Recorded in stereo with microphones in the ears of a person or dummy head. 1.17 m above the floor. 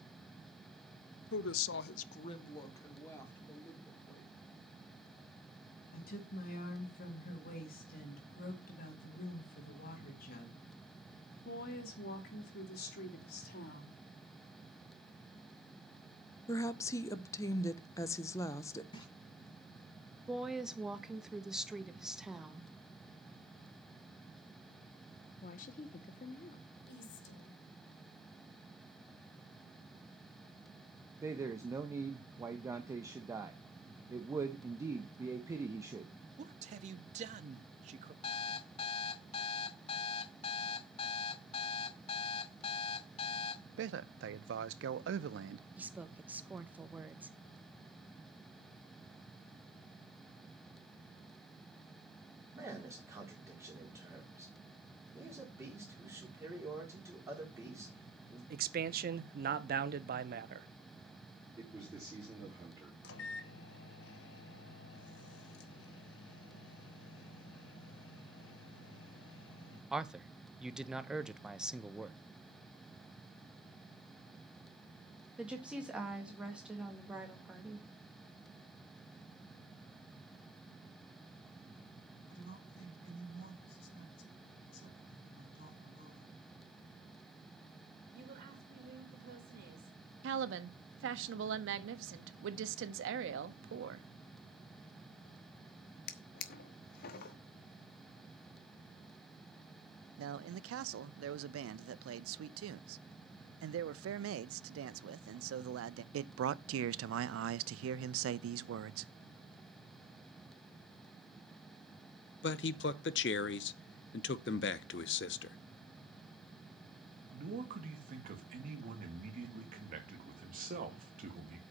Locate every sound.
1.3 s a woman speaking: 65° left (ahead or behind), 0.8 m; by 4.3 s 10° left (ahead or behind), 3.5 m
5.9 s a woman speaking: 50° left (ahead or behind), 2.0 m
11.4 s a woman speaking: 60° left (ahead or behind), 2.5 m
16.5 s a woman speaking: 15° left (ahead or behind), 0.5 m
18.9 s a splash: 25° left (ahead or behind), 2 m
20.3 s a woman speaking: 5° right (ahead or behind), 1.1 m
25.4 s a woman speaking: 45° left (ahead or behind), 0.8 m
26.9 s a woman speaking: 65° left (ahead or behind), 2.5 m
31.2 s a man speaking: 15° right (ahead or behind), 0.7 m
36.4 s a man speaking: 40° right (ahead or behind), 0.8 m
38.2 s an alarm clock: 35° left (ahead or behind), 0.7 m
43.8 s a man speaking: 65° right (ahead or behind), 0.7 m
45.8 s a woman speaking: 5° right (ahead or behind), 0.8 m
52.5 s a man speaking: 15° right (ahead or behind), 3.5 m
58.5 s a man speaking: 45° right (ahead or behind), 0.8 m
61.6 s a man speaking: 15° right (ahead or behind), 3 m
63.0 s a microwave: 65° left (ahead or behind), 0.9 m
69.9 s a man speaking: 5° right (ahead or behind), 0.7 m
75.4 s a woman speaking: 5° right (ahead or behind), 1.9 m
82.3 s a woman speaking: 70° left (ahead or behind), 4.5 m
88.1 s a woman speaking: 55° right (ahead or behind), 3.5 m
90.2 s a woman speaking: 75° right (ahead or behind), 1.3 m
96.1 s a drawer: 55° left (ahead or behind), 1.0 m
100.2 s a man speaking: 85° right, 0.6 m
106.1 s a man speaking: 85° right, 0.6 m
112.4 s a man speaking: 60° left (ahead or behind), 0.7 m
117.3 s a man speaking: 45° right (ahead or behind), 2 m